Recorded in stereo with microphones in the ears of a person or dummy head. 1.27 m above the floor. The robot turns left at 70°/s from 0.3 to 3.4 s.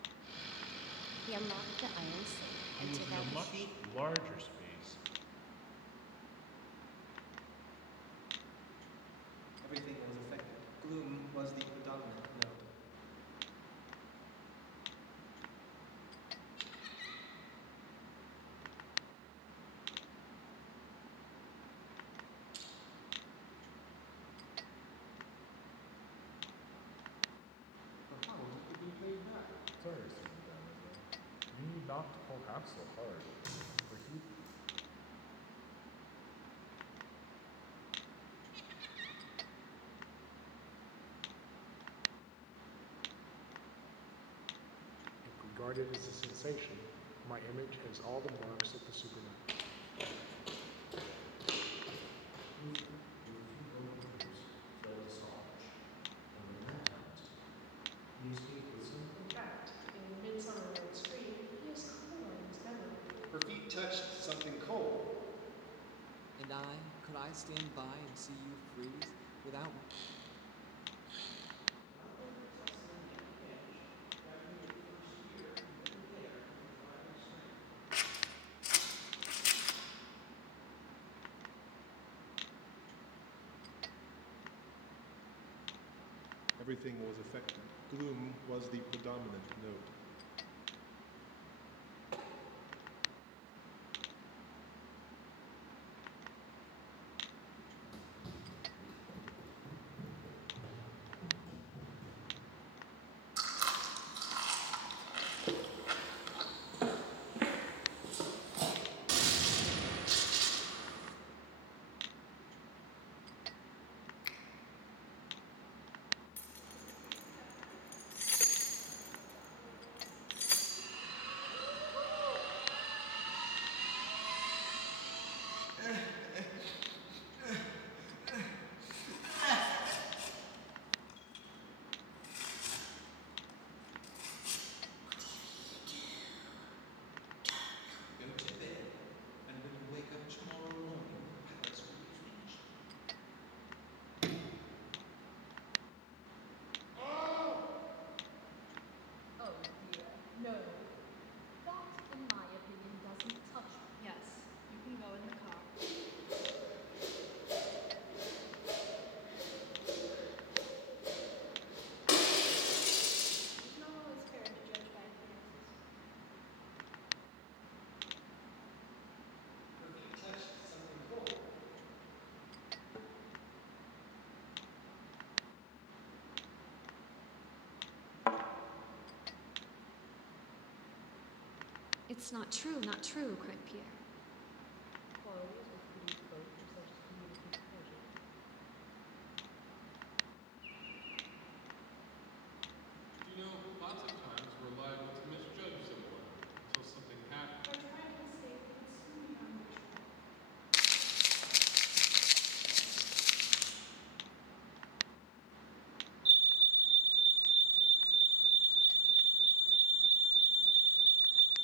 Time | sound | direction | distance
1.3 | a woman speaking | 15° left | 0.6 m
2.8 | a man speaking | 140° right | 0.8 m
9.6 | a man speaking | 85° right | 1.9 m
16.6 | laughter | 90° left | 3 m
22.5 | crushing | 85° right | 2 m
28.1 | a man speaking | 85° left | 1.0 m
29.8 | a man speaking | 20° left (ahead or behind) | 0.8 m
33.2 | a crack | 15° left (ahead or behind) | 4.5 m
38.5 | laughter | 45° right (ahead or behind) | 1.9 m
45.2 | a man speaking | 15° right (ahead or behind) | 0.7 m
49.5 | footsteps | 10° left (ahead or behind) | 1.4 m
52.6 | a man speaking | 65° left (ahead or behind) | 4.5 m
59.1 | a woman speaking | 25° right (ahead or behind) | 5.5 m
63.3 | a man speaking | 25° right (ahead or behind) | 2.5 m
66.4 | a man speaking | 25° right (ahead or behind) | 0.5 m
69.9 | a squeak | 40° right (ahead or behind) | 2 m
71.9 | a woman speaking | 20° right (ahead or behind) | 5.5 m
77.9 | scissors | 45° left (ahead or behind) | 0.7 m
86.6 | a man speaking | 45° right (ahead or behind) | 0.6 m
92.1 | tapping | 50° right (ahead or behind) | 1.4 m
97.6 | running footsteps | 5° left (ahead or behind) | 2.5 m
103.4 | chewing | 15° right (ahead or behind) | 1.1 m
105.5 | footsteps | 5° right (ahead or behind) | 1.7 m
109.1 | a gunshot | 75° right (ahead or behind) | 1.8 m
114.2 | a finger snap | 25° left (ahead or behind) | 0.6 m
116.4 | keys jangling | 15° left (ahead or behind) | 0.7 m
120.7 | a splash | 20° right (ahead or behind) | 1.1 m
125.8 | crying | 55° right (ahead or behind) | 2 m
128.9 | tearing paper | 40° left (ahead or behind) | 1.3 m
135.1 | whispering | 30° right (ahead or behind) | 4 m
138.2 | a man speaking | 40° left (ahead or behind) | 3 m
144.2 | a sliding door | 60° right (ahead or behind) | 0.9 m
146.9 | a scream | 30° right (ahead or behind) | 4.5 m
149.4 | a woman speaking | 35° right (ahead or behind) | 1.1 m
154.0 | a woman speaking | 5° left (ahead or behind) | 1.7 m
155.8 | a whoosh | 15° left (ahead or behind) | 3.5 m
162.1 | breaking glass | 65° left (ahead or behind) | 3 m
163.6 | a woman speaking | 10° right (ahead or behind) | 3 m
169.8 | a man speaking | 35° left (ahead or behind) | 5 m
172.9 | a guitar | 15° left (ahead or behind) | 0.8 m
178.3 | a thud | 20° left (ahead or behind) | 0.6 m
182.1 | a woman speaking | 10° right (ahead or behind) | 0.6 m
185.2 | a woman speaking | 35° left (ahead or behind) | 0.7 m
190.6 | a bird | 30° left (ahead or behind) | 1.6 m
193.2 | a man speaking | 80° right | 3.5 m
197.7 | a woman speaking | 10° left (ahead or behind) | 5.5 m
200.7 | crumpling | 50° left (ahead or behind) | 0.6 m
206.2 | a fire alarm | 45° right (ahead or behind) | 6 m